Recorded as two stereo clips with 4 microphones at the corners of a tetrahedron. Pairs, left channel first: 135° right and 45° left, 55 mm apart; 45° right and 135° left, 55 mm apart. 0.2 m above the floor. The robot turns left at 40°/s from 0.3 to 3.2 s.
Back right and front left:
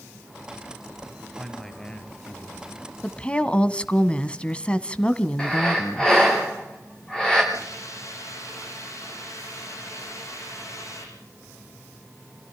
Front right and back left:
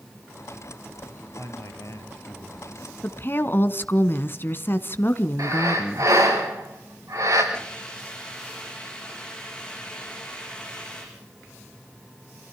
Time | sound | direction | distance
1.4 | a man speaking | 40° right | 4.5 m
3.0 | a woman speaking | 65° right | 1.4 m
5.4 | breathing | 150° left | 8 m
7.5 | a hiss | 120° right | 8.5 m